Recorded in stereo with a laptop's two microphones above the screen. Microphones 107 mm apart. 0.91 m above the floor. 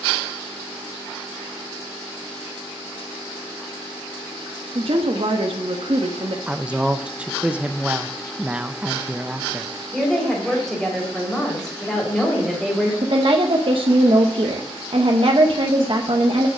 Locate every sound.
4.8 s a woman speaking: 60° right (ahead or behind), 1.1 m
6.5 s a woman speaking: 10° right (ahead or behind), 0.5 m
9.9 s a woman speaking: 5° left (ahead or behind), 4 m
13.0 s a woman speaking: 55° right (ahead or behind), 0.9 m